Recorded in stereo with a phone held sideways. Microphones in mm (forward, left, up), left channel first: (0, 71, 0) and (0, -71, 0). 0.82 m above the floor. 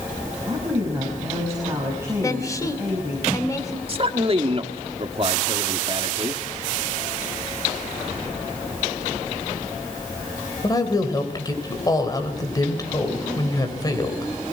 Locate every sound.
0.5 s a woman speaking: 20° right (ahead or behind), 5.5 m
2.2 s a woman speaking: 25° left (ahead or behind), 2.5 m
3.9 s a man speaking: 40° right (ahead or behind), 1.8 m
10.6 s a woman speaking: 25° left (ahead or behind), 3 m